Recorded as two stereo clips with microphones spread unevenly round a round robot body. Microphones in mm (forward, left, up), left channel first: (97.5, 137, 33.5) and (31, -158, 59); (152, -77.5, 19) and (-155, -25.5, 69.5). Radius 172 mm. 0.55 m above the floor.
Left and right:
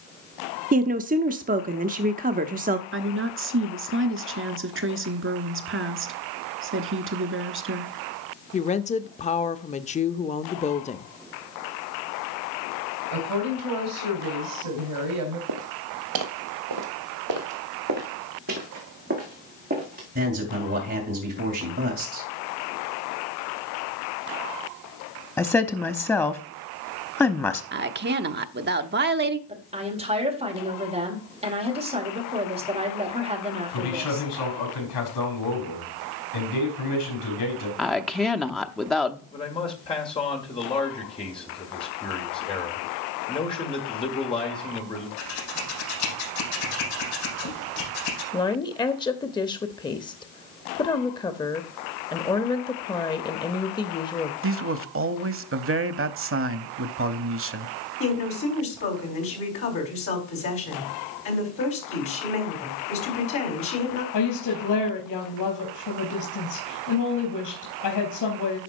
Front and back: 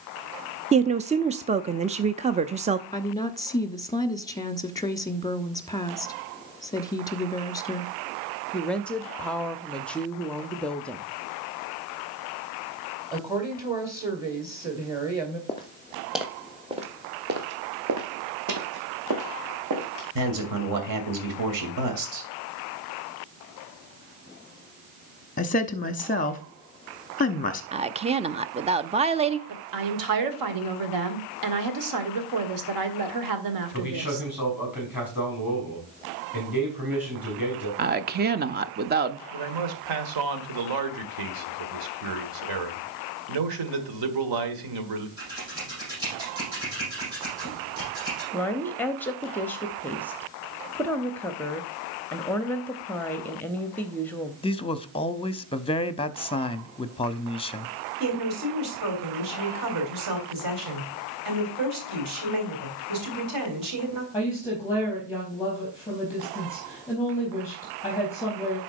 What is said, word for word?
He had no sooner spoken than she recovered herself. "I do not see the slightest chance of tracing Berwin's past," said he to the barrister. "He rented power from a Jew who owned the building." "According to our surveys," said Harry, I'm depends upon what happens before she busts. I said to myself, I must. I cannot without violating. I am tired of fighting over them, and I had decided before this that I'd let her have them after this. He shut himself up in Castel Nuovo and gave permission to Gaeta. I cannot without. But I must pass on to the larger cases of this curious era. The notion that the liberalizing of religion. Line the edge of the dish with paste. Put on the cover and ornament the pie in any of the usual. This was always a very bad sign with Polynesia. He had no sooner spoken than she recovered her self-possession, and the first use she made of it was to pretend she had not. I used to glare at young Lovett from a distance and only wished I had some way of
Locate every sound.
0.7 s a woman speaking: 125° right, 0.6 m
2.9 s a woman speaking: 70° right, 1.3 m
8.5 s a woman speaking: 55° left, 0.6 m
13.1 s a woman speaking: 105° right, 1.9 m
15.5 s footsteps: 85° right, 1.5 m; by 20.1 s 170° right, 3 m
20.1 s a man speaking: 165° right, 2.5 m
25.4 s a woman speaking: 5° left, 0.8 m
27.7 s a woman speaking: 120° right, 0.7 m
29.5 s a woman speaking: 175° right, 2.0 m
33.7 s a man speaking: 85° left, 6 m
37.8 s a woman speaking: 150° left, 0.6 m
39.3 s a man speaking: 150° left, 1.8 m
45.2 s scissors: 95° left, 5.5 m
48.3 s a woman speaking: 40° left, 0.9 m
54.4 s a man speaking: 65° right, 0.8 m
58.0 s a woman speaking: 125° left, 4 m
64.1 s a woman speaking: 70° left, 4 m